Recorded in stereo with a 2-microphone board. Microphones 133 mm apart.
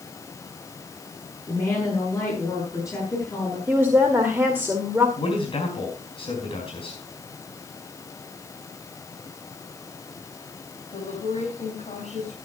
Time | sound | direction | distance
1.5 | a woman speaking | 25° left (ahead or behind) | 9.5 m
3.7 | a woman speaking | 15° right (ahead or behind) | 2 m
5.2 | a man speaking | 40° left (ahead or behind) | 4.5 m
10.9 | a woman speaking | 55° left (ahead or behind) | 5 m